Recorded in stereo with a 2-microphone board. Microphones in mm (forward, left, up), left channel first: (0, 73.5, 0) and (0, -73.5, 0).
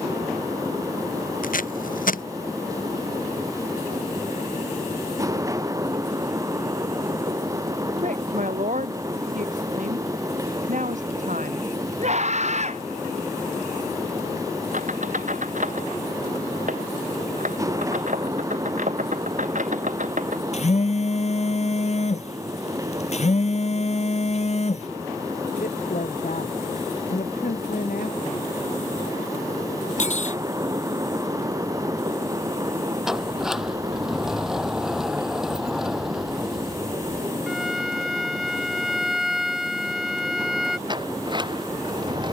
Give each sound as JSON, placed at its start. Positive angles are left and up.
{"t": 1.4, "sound": "tape being pulled", "side_deg": 85}
{"t": 8.0, "sound": "a woman speaking", "side_deg": -65}
{"t": 12.0, "sound": "a scream", "side_deg": -55}
{"t": 14.7, "sound": "a squeak", "side_deg": -65}
{"t": 20.5, "sound": "a phone buzzing", "side_deg": 55}
{"t": 25.6, "sound": "a woman speaking", "side_deg": 75}
{"t": 30.0, "sound": "cutlery clinking", "side_deg": 60}
{"t": 33.0, "sound": "a sliding door", "side_deg": -5}
{"t": 37.5, "sound": "a violin", "side_deg": 0}
{"t": 40.9, "sound": "a sliding door", "side_deg": -35}